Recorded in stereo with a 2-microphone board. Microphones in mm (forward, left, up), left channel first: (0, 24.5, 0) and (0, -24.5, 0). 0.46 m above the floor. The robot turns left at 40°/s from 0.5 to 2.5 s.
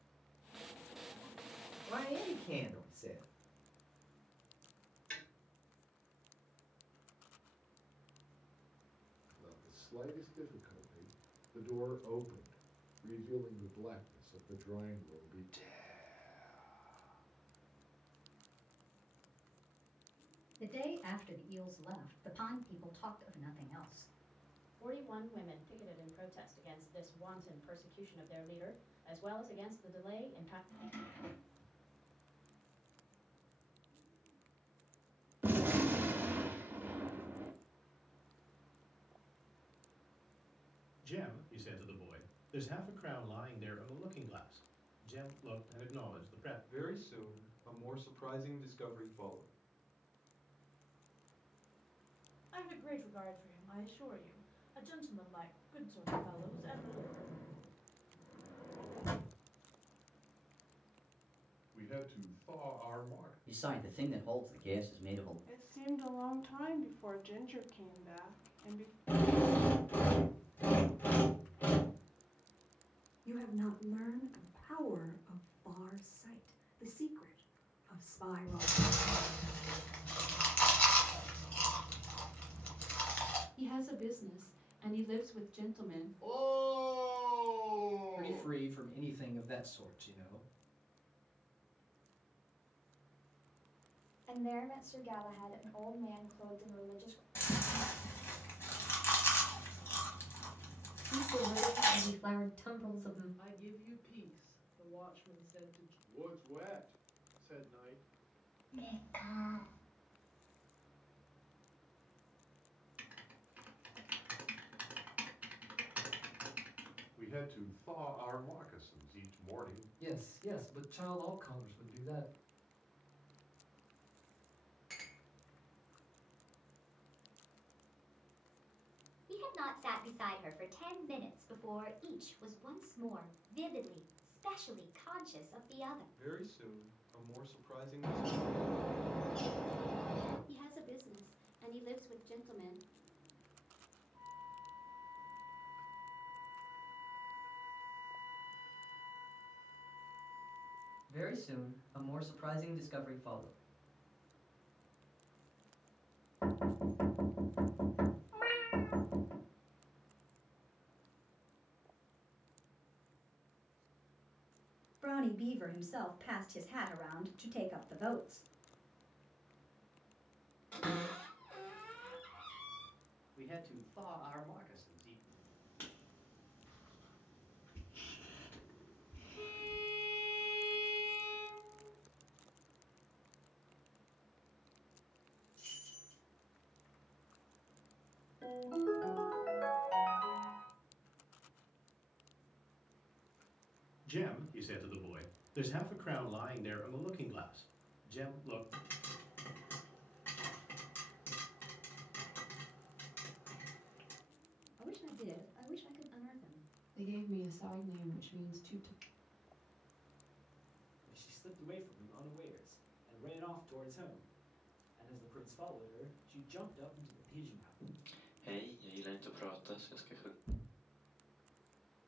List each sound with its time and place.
1.9 s a man speaking: 10° left (ahead or behind), 1.0 m; by 3.2 s 25° left (ahead or behind), 1.0 m
5.1 s tapping: 25° left (ahead or behind), 2 m
9.3 s a man speaking: 20° right (ahead or behind), 0.9 m
15.5 s whispering: 25° left (ahead or behind), 0.9 m
20.6 s a woman speaking: 30° left (ahead or behind), 1.3 m
24.8 s a woman speaking: 60° left (ahead or behind), 2 m
30.7 s a drawer: 40° left (ahead or behind), 1.2 m
35.4 s a gunshot: 40° right (ahead or behind), 0.5 m
41.0 s a man speaking: 10° left (ahead or behind), 1.2 m
46.7 s a man speaking: 45° left (ahead or behind), 1.2 m
52.5 s a woman speaking: 30° left (ahead or behind), 1.1 m
56.1 s a sliding door: 75° left (ahead or behind), 0.9 m
61.7 s a man speaking: 35° left (ahead or behind), 1.4 m
63.5 s a man speaking: 30° right (ahead or behind), 1.1 m
65.5 s a woman speaking: 25° left (ahead or behind), 0.7 m
69.1 s a drill: 40° left (ahead or behind), 0.7 m
73.2 s a woman speaking: 30° left (ahead or behind), 1.5 m
78.5 s chewing: 35° left (ahead or behind), 1.2 m
83.6 s a woman speaking: 20° right (ahead or behind), 1.2 m
86.2 s a shout: 10° left (ahead or behind), 1.3 m
88.2 s a man speaking: 45° left (ahead or behind), 2.5 m
94.3 s a woman speaking: 50° left (ahead or behind), 1.6 m
97.3 s chewing: 60° left (ahead or behind), 0.9 m
101.1 s a woman speaking: 30° left (ahead or behind), 1.5 m
103.4 s a woman speaking: 25° left (ahead or behind), 1.0 m
106.0 s a man speaking: 25° right (ahead or behind), 1.0 m
108.7 s a child speaking: 35° left (ahead or behind), 1.1 m
113.0 s writing: 30° right (ahead or behind), 0.8 m
117.2 s a man speaking: 30° left (ahead or behind), 0.8 m
120.0 s a man speaking: 35° left (ahead or behind), 1.5 m
124.9 s a clink: centre (ahead or behind), 0.5 m
129.3 s a woman speaking: 15° right (ahead or behind), 0.8 m
136.1 s a man speaking: 5° left (ahead or behind), 0.8 m
138.0 s a bird: 15° left (ahead or behind), 0.6 m
140.5 s a woman speaking: 30° left (ahead or behind), 0.8 m
144.2 s a flute: 80° right, 0.5 m
151.1 s a man speaking: 25° left (ahead or behind), 1.5 m
156.4 s knocking: 55° left (ahead or behind), 1.7 m
158.3 s a cat meowing: 80° left, 0.8 m
165.0 s a woman speaking: 10° right (ahead or behind), 1.1 m
170.7 s a cupboard door: 30° left (ahead or behind), 1.9 m
173.4 s a man speaking: 15° left (ahead or behind), 1.0 m
175.3 s writing: 45° left (ahead or behind), 1.5 m
179.4 s a violin: 65° left (ahead or behind), 1.3 m
185.6 s keys jangling: 25° left (ahead or behind), 1.4 m
188.4 s a ringtone: 10° left (ahead or behind), 1.7 m
194.1 s a man speaking: 25° left (ahead or behind), 1.0 m
198.7 s a pop: 45° left (ahead or behind), 1.2 m
204.8 s a woman speaking: 10° right (ahead or behind), 0.9 m
206.9 s a woman speaking: 65° left (ahead or behind), 2 m
209.0 s a finger snap: centre (ahead or behind), 0.9 m
211.1 s a man speaking: 15° left (ahead or behind), 1.1 m
217.8 s singing: 40° left (ahead or behind), 1.4 m
220.5 s tearing paper: 35° left (ahead or behind), 1.7 m